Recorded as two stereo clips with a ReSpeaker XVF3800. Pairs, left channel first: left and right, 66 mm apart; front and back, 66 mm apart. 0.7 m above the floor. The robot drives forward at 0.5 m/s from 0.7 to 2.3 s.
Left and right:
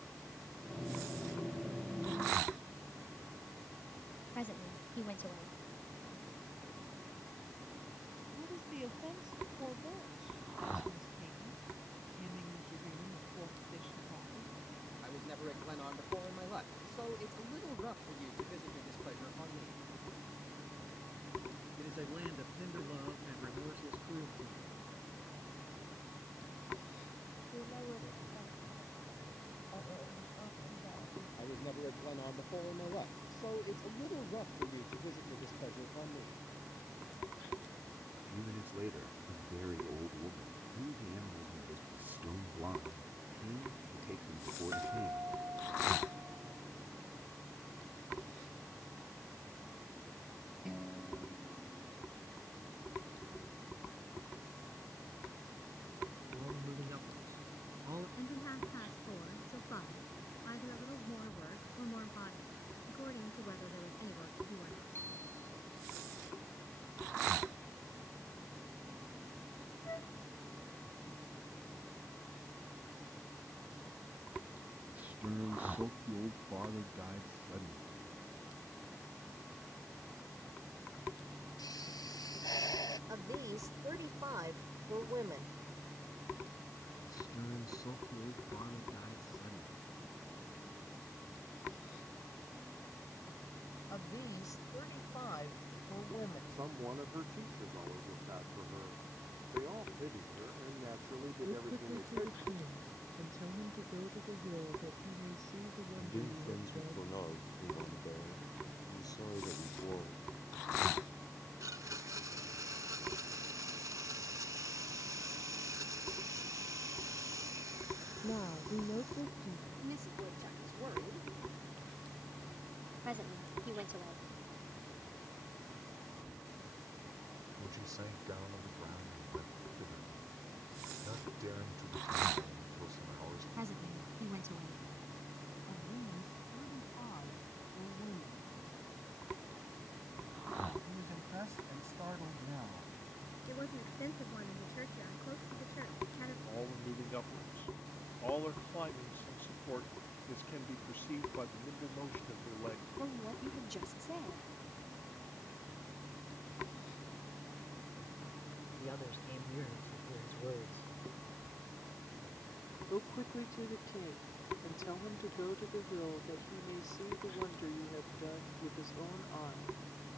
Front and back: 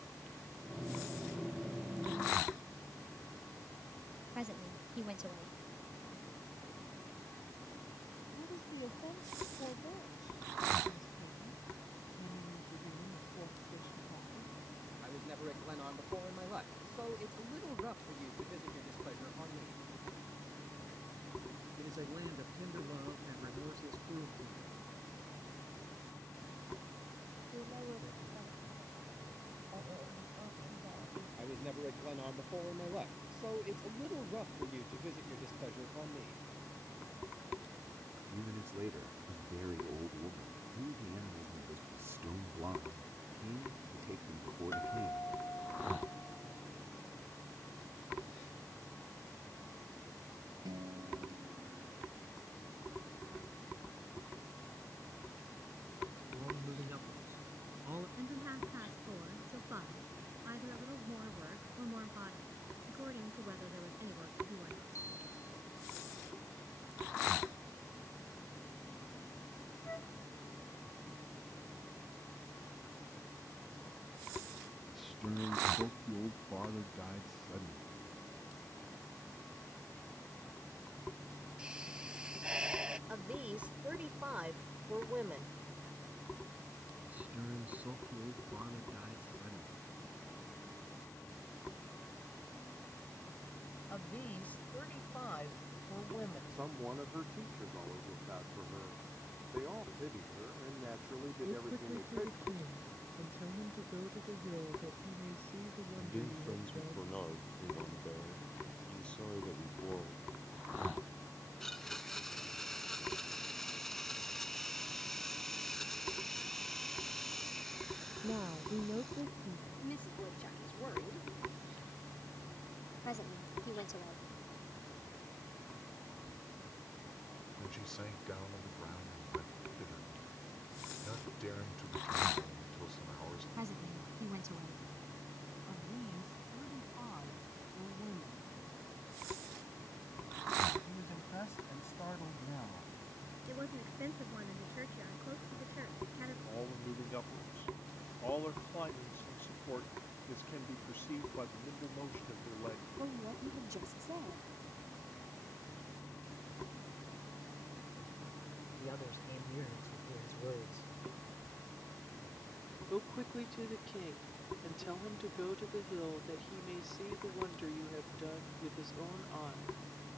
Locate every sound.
4.3 s a woman speaking: 115° left
8.3 s a woman speaking: 10° right
15.0 s a man speaking: 170° right
21.8 s a man speaking: 155° right
27.5 s a woman speaking: 145° left
31.4 s a man speaking: 100° left
38.2 s a man speaking: 140° right
44.7 s a guitar: 45° right
50.6 s a guitar: 175° right
56.3 s a man speaking: 130° right
58.2 s a woman speaking: 130° left
64.9 s a bicycle bell: 35° left
69.8 s a flute: 60° left
74.9 s a man speaking: 95° right
81.6 s a pop: 105° left
83.1 s a woman speaking: 110° right
87.0 s a man speaking: 115° left
93.9 s a woman speaking: 65° left
96.5 s a man speaking: 110° right
101.4 s a woman speaking: 125° right
106.0 s a man speaking: 75° left
111.6 s a blender: 85° right
118.2 s a woman speaking: 120° left
119.8 s a woman speaking: 65° right
123.0 s a woman speaking: 25° right
127.6 s a man speaking: 85° right
133.6 s a woman speaking: 135° right
135.7 s a woman speaking: 85° left
140.9 s a man speaking: 45° right
143.5 s a woman speaking: 130° left
146.5 s a man speaking: 40° left
153.0 s a woman speaking: straight behind
158.8 s a man speaking: 35° left
162.9 s a woman speaking: 90° left